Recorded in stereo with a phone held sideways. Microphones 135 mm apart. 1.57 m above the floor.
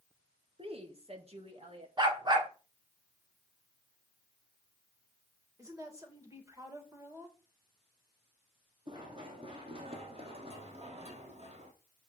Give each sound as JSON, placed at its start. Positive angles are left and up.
{"t": 0.6, "sound": "a woman speaking", "side_deg": -45, "distance_m": 1.3}
{"t": 2.0, "sound": "a dog barking", "side_deg": -35, "distance_m": 1.7}
{"t": 5.6, "sound": "a woman speaking", "side_deg": -25, "distance_m": 2.5}
{"t": 8.9, "sound": "running footsteps", "side_deg": -35, "distance_m": 3.5}